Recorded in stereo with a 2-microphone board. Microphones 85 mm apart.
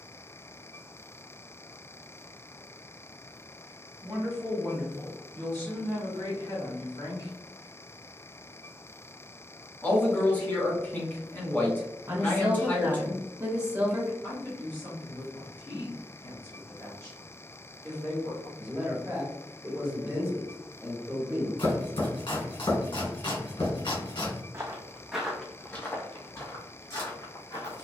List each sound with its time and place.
4.0 s a woman speaking: centre (ahead or behind), 1.7 m; by 7.3 s 55° left (ahead or behind), 2.0 m
9.8 s a man speaking: 20° left (ahead or behind), 1.1 m
12.1 s a woman speaking: 30° right (ahead or behind), 1.1 m
14.2 s a woman speaking: 30° left (ahead or behind), 1.5 m
18.6 s a man speaking: 30° right (ahead or behind), 1.4 m
21.6 s chopping: 65° left (ahead or behind), 1.6 m
24.5 s footsteps: 30° right (ahead or behind), 0.8 m; by 27.8 s 50° left (ahead or behind), 1.8 m